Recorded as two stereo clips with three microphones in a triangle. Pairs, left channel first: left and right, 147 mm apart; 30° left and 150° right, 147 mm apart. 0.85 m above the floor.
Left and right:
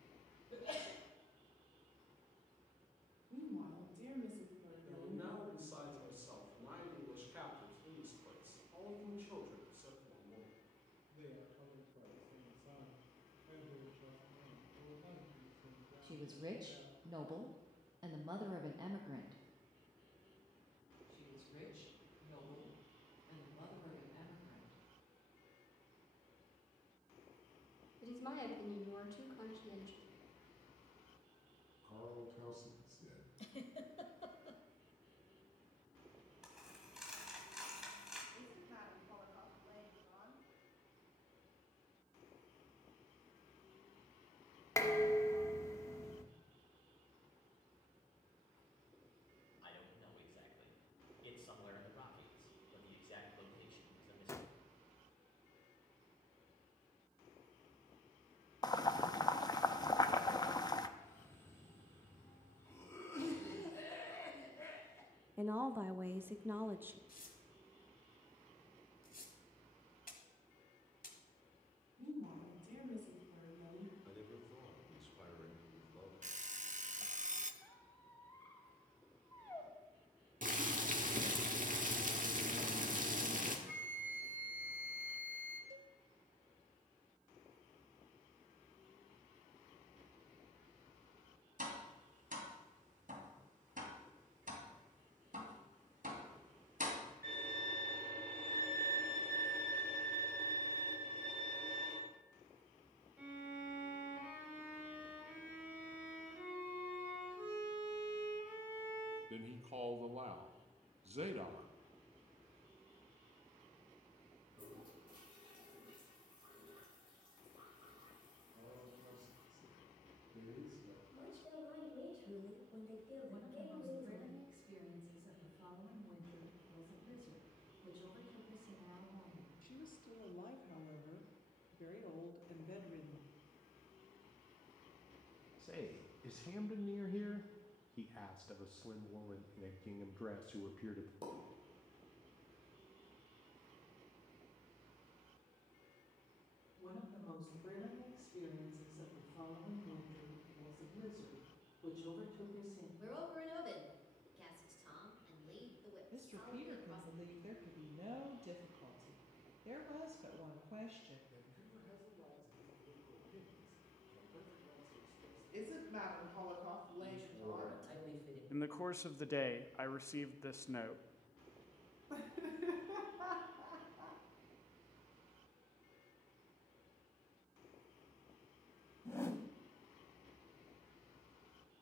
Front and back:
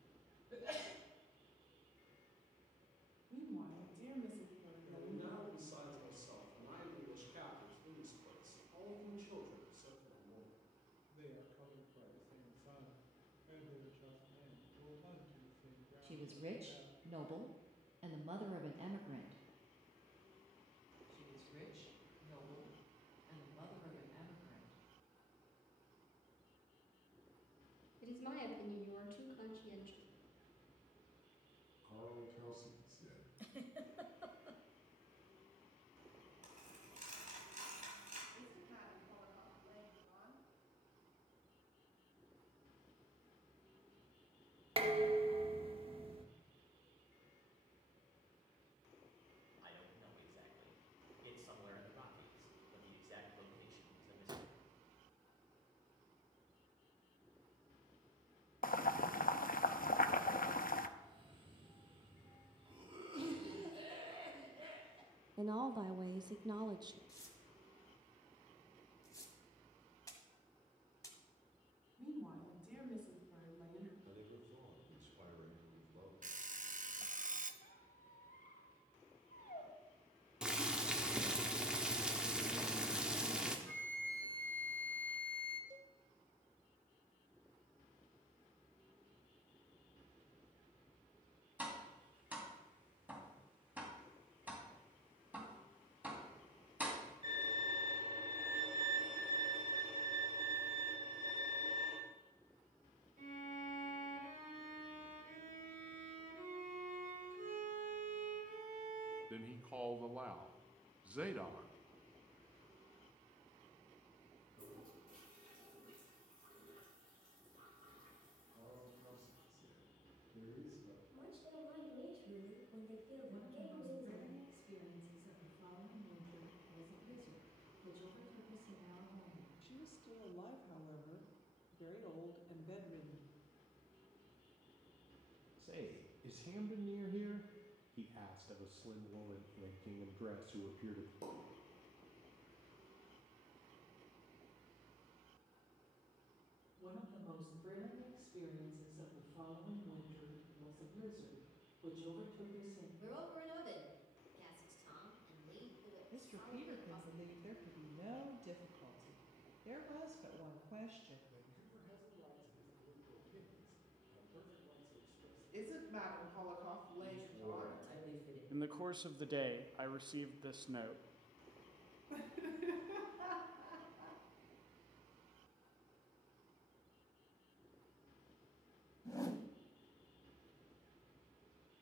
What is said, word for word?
Meanwhile, dear Missus Burnell, now besides myself, nine English captives in this place, all of them children, except for one woman. They are covered by the same sun, and they were just men, who were under the same ground. She was rich, noble, and the mother of an emigrant. She was rich, noble, and the mother of an emigrant. It is my opinion you are too conscientious. Carl Kelsey said. Somewhere in the Rockies, but the exact location is a mystery. In all thy ways acknowledge. Meanwhile, dear Missus Burnell, but it goes on, inspiring with love. Then he called aloud, Zadok. Much they might age really when they feel the games of learning experiences of the following winter was a blizzard, which overtook us in our home. She was still alive, however, very old and bedridden. Say, is Hamden near here? He asked of a slim woman in a gingham dress who appeared at the... One of the most thrilling experiences of the following winter was a blizzard, which overtook us in... We're over an oven, gasped Tom, and laid the whip. Mister Peter could believe there could be no difficulty. There was but one question. Isn't Madam Holocaust late on? In the course of the day, I received this note.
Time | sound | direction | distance
0.5 | a sneeze | 140° left | 5.5 m
3.3 | a woman speaking | 120° right | 3 m
4.8 | a man speaking | 165° right | 3.5 m
11.1 | a woman speaking | 120° right | 4 m
16.0 | a woman speaking | 140° right | 0.9 m
21.1 | a woman speaking | 120° left | 3 m
28.0 | a woman speaking | 25° left | 2.5 m
31.8 | a man speaking | 125° right | 6 m
33.4 | a giggle | 135° left | 1.2 m
36.4 | a dropped coin | 175° right | 2.5 m
38.3 | a woman speaking | 155° right | 5 m
44.8 | dishes clattering | 160° left | 0.9 m
49.6 | a man speaking | 145° left | 3 m
54.3 | a gunshot | 160° left | 0.5 m
58.6 | boiling | 30° left | 0.5 m
61.0 | a cough | 160° left | 2 m
65.4 | a woman speaking | 150° right | 0.6 m
67.1 | tearing paper | 95° left | 1.5 m
72.0 | a woman speaking | 70° right | 3 m
74.0 | a man speaking | straight behind | 3 m
76.2 | an alarm clock | 120° right | 0.6 m
77.6 | a squeak | 15° left | 3 m
80.4 | boiling | 65° right | 1.3 m
83.7 | a flute | 110° left | 1.3 m
85.7 | a cowbell | 85° right | 1.1 m
91.6 | tapping | 70° right | 2.5 m
97.2 | a violin | 100° right | 6 m
103.2 | a violin | 170° right | 2.5 m
109.3 | a man speaking | 70° right | 0.9 m
114.5 | a toilet flushing | 145° right | 4.5 m
118.5 | a man speaking | 110° right | 4.5 m
121.1 | a woman speaking | 165° left | 4 m
123.3 | a woman speaking | 145° right | 6.5 m
129.6 | a woman speaking | 75° left | 1.5 m
135.6 | a man speaking | 170° left | 0.8 m
141.2 | a pop | 145° right | 3 m
146.8 | a woman speaking | 155° left | 2.5 m
153.0 | a woman speaking | 175° right | 3.5 m
156.1 | a woman speaking | 125° right | 0.9 m
161.3 | a man speaking | 175° left | 3 m
165.5 | a woman speaking | 120° right | 2 m
167.0 | a man speaking | 175° right | 5.5 m
168.5 | a man speaking | 160° left | 0.5 m
172.1 | laughter | 155° right | 1.7 m
179.1 | a whoosh | 50° left | 0.7 m